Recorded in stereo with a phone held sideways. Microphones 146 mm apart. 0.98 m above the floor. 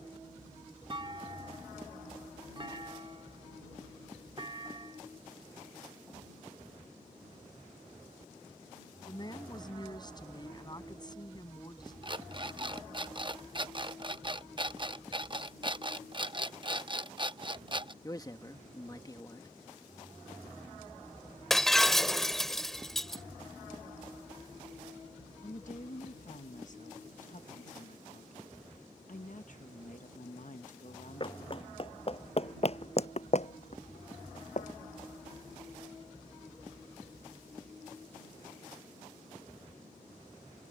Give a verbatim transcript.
The man was nearest to me, and I could see him more distinctly. Yours ever, my dear wife. On the day when I found myself with the puppy in my pocket, I naturally made up my mind to go along with it.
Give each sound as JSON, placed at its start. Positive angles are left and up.
{"t": 0.9, "sound": "a clunk", "side_deg": -35}
{"t": 6.1, "sound": "a thud", "side_deg": 5}
{"t": 9.1, "sound": "a woman speaking", "side_deg": 30}
{"t": 12.0, "sound": "an alarm clock", "side_deg": -35}
{"t": 18.0, "sound": "a man speaking", "side_deg": 25}
{"t": 21.5, "sound": "breaking glass", "side_deg": 0}
{"t": 25.4, "sound": "a woman speaking", "side_deg": 60}
{"t": 31.2, "sound": "running footsteps", "side_deg": 35}